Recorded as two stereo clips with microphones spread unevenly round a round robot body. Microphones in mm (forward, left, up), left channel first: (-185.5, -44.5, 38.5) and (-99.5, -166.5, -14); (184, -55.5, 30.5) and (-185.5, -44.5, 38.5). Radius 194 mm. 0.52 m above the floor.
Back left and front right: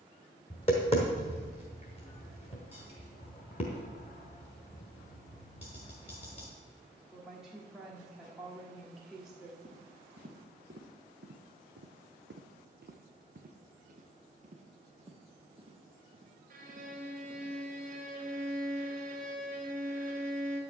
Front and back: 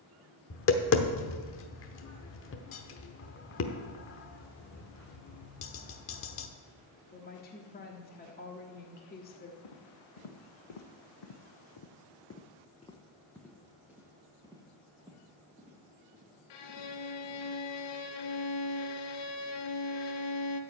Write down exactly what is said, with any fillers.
where my two friends had already encased their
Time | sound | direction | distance
0.5 | tapping | 50° left | 0.9 m
7.1 | a woman speaking | 20° right | 1.4 m
9.6 | footsteps | 20° left | 2.5 m
16.5 | a violin | 15° right | 1.1 m